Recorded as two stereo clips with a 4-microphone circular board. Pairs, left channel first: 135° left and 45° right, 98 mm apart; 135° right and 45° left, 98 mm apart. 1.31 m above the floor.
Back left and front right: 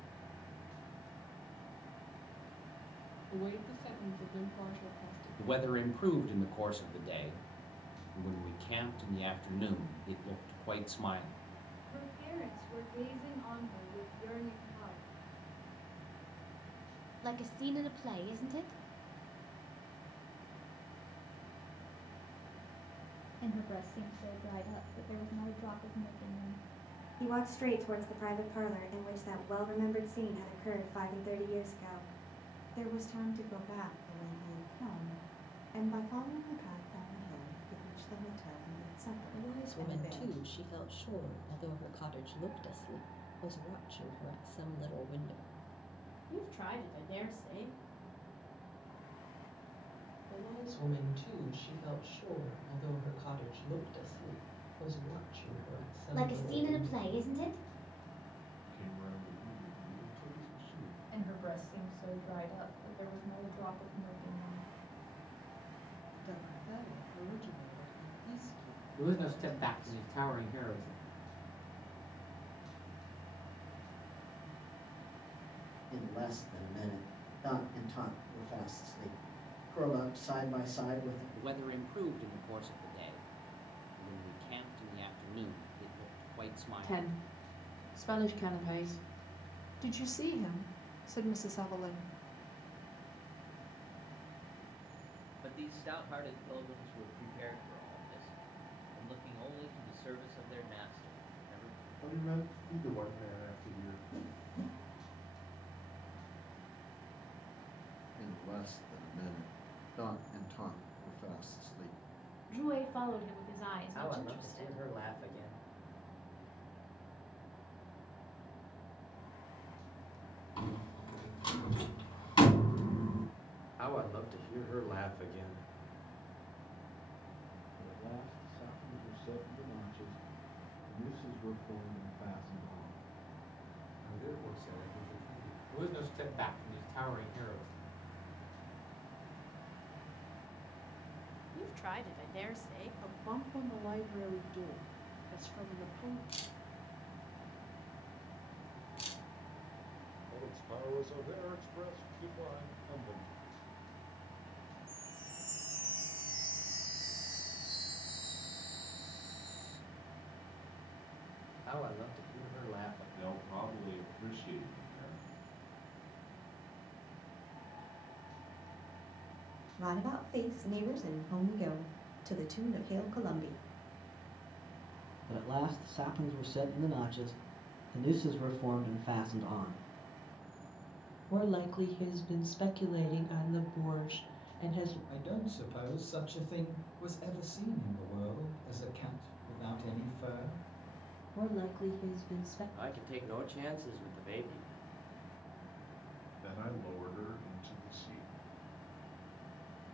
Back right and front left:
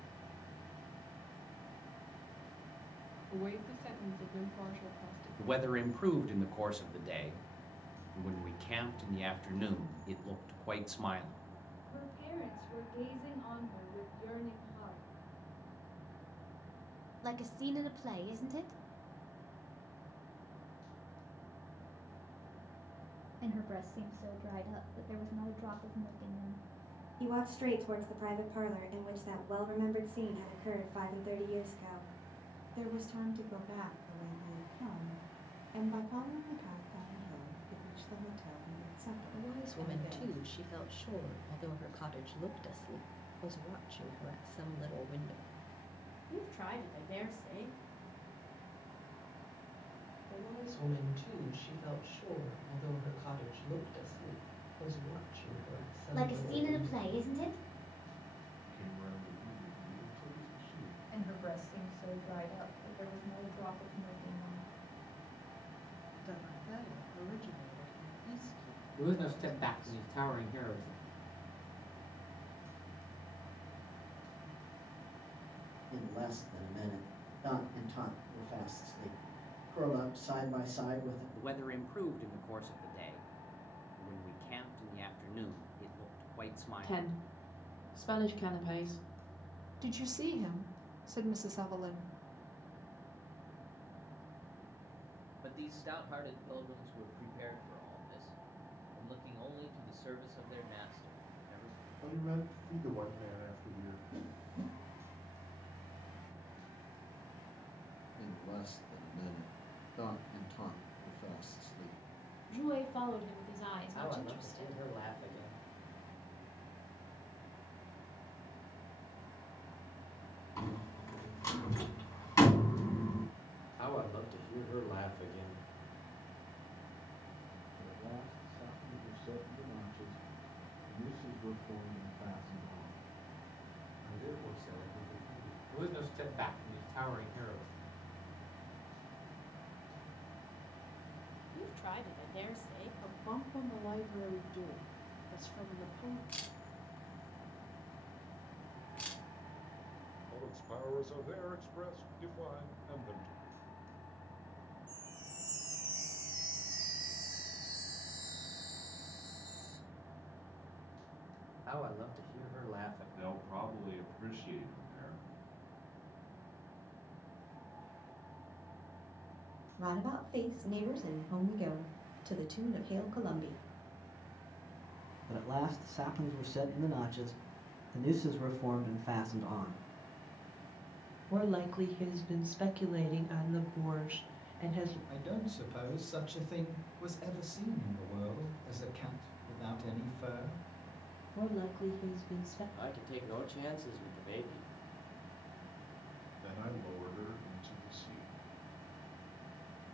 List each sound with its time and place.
3.3 s a woman speaking: 115° left, 1.0 m
5.4 s a man speaking: 130° left, 0.8 m
11.9 s a woman speaking: 140° right, 1.4 m
17.2 s a woman speaking: 5° right, 0.5 m
23.4 s a woman speaking: 100° left, 0.6 m
27.2 s a woman speaking: 75° left, 1.4 m
32.8 s a woman speaking: 75° left, 1.4 m
39.3 s a woman speaking: 145° left, 0.7 m
46.3 s a woman speaking: 165° left, 1.0 m
50.3 s a woman speaking: 170° left, 2 m
56.1 s a woman speaking: 175° left, 1.3 m
58.7 s a man speaking: 115° left, 1.8 m
61.1 s a woman speaking: 170° left, 2 m
66.1 s a woman speaking: 145° left, 1.6 m
69.0 s a man speaking: 175° right, 1.9 m
75.9 s a man speaking: 50° left, 1.6 m
81.3 s a man speaking: 70° right, 0.5 m
86.8 s a woman speaking: 175° right, 1.1 m
89.8 s a woman speaking: 85° left, 0.7 m
95.4 s a man speaking: 15° left, 0.6 m
102.0 s a man speaking: 100° left, 2 m
104.1 s a whoosh: 80° left, 2.0 m
108.2 s a man speaking: 150° right, 1.0 m
112.5 s a woman speaking: 155° right, 1.0 m
114.0 s a man speaking: 160° right, 1.5 m
120.6 s a door slam: 170° left, 2.5 m
123.8 s a man speaking: 145° right, 1.3 m
127.8 s a man speaking: 100° left, 1.1 m
134.0 s a man speaking: 75° left, 1.7 m
135.7 s a man speaking: 95° left, 2.5 m
141.6 s a woman speaking: 135° right, 0.6 m
143.0 s a woman speaking: 120° right, 0.7 m
146.3 s a camera shutter: 150° left, 0.9 m
150.3 s a man speaking: 55° right, 0.7 m
154.9 s a chime: 90° left, 2 m
161.7 s a man speaking: 100° left, 1.1 m
163.2 s a man speaking: 110° left, 2 m
169.8 s a woman speaking: 5° left, 1.0 m
175.3 s a man speaking: 10° right, 1.0 m
181.3 s a woman speaking: 120° left, 0.9 m
185.1 s a man speaking: 130° left, 1.5 m
191.3 s a woman speaking: 170° right, 1.0 m
192.8 s a man speaking: 115° right, 0.8 m
196.4 s a man speaking: 65° left, 1.5 m